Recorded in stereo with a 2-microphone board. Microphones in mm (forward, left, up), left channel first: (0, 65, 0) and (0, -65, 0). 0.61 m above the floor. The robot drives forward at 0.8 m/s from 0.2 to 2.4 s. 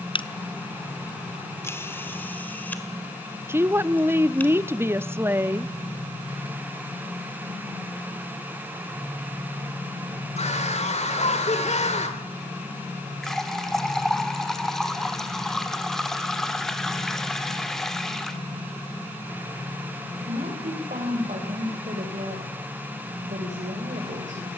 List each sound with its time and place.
0.1 s a camera shutter: 40° left (ahead or behind), 0.6 m; by 4.5 s 15° left (ahead or behind), 1.7 m
3.5 s a woman speaking: 20° right (ahead or behind), 0.6 m
10.4 s a scream: 60° left (ahead or behind), 2.5 m
13.2 s a running tap: 5° left (ahead or behind), 1.0 m
20.1 s a woman speaking: 70° right (ahead or behind), 3 m